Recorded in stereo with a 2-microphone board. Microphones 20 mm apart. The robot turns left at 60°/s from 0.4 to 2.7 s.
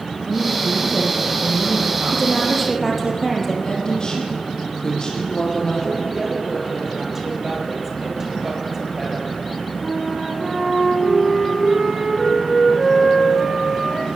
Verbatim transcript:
To navigate back to the Clarendon. Could you want another? Yeah, we're going to have two buckets and two buckets of better.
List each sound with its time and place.
0.2 s a woman speaking: 25° left, 8 m; by 3.1 s 115° right, 8 m
2.1 s a woman speaking: 30° left, 4.5 m; by 3.5 s 5° right, 4.5 m
3.6 s a woman speaking: 35° left (ahead or behind), 7 m
6.1 s a woman speaking: 25° right (ahead or behind), 5.5 m
9.8 s a flute: 15° right (ahead or behind), 9 m